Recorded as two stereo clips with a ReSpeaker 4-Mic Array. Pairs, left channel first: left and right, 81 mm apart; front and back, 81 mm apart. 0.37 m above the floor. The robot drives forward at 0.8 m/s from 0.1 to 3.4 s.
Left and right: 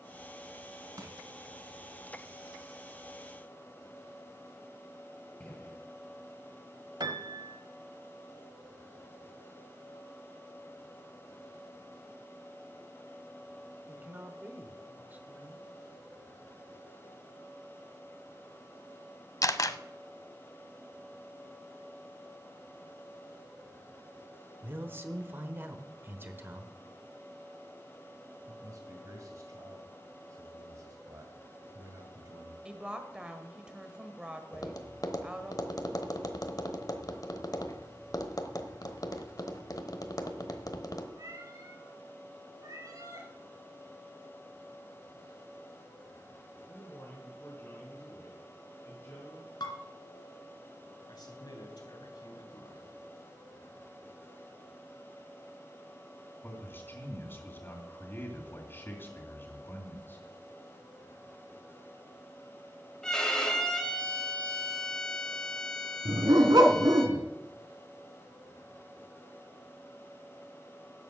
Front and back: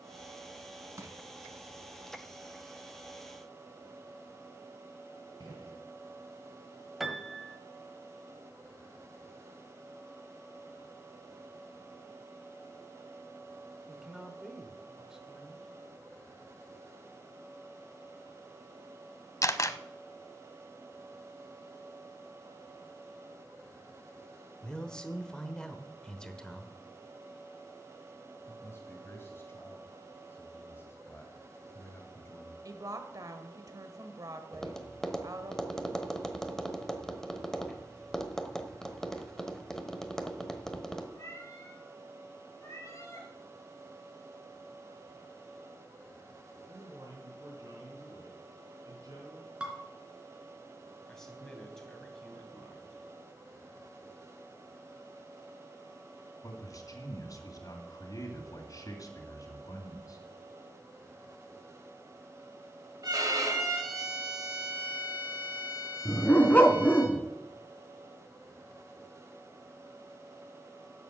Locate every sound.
1.0 s crushing: 130° right, 1.7 m; by 1.2 s 135° right, 1.8 m
5.4 s a gunshot: 165° left, 3.5 m
7.0 s a piano: 90° right, 1.2 m
13.9 s a man speaking: 110° right, 1.2 m
19.4 s a camera shutter: 45° left, 0.5 m
24.6 s a man speaking: 70° right, 1.1 m
28.5 s a man speaking: 50° right, 1.7 m
32.6 s a woman speaking: 165° right, 1.3 m
34.5 s tapping: 80° left, 1.1 m
41.1 s a cat meowing: 50° right, 4 m
46.7 s a man speaking: 145° left, 3 m
49.6 s dishes clattering: 105° left, 3 m
51.1 s a man speaking: 80° left, 3 m
56.4 s a man speaking: 35° left, 2.5 m
63.0 s a violin: 170° left, 2.5 m
66.0 s a dog barking: 65° right, 1.2 m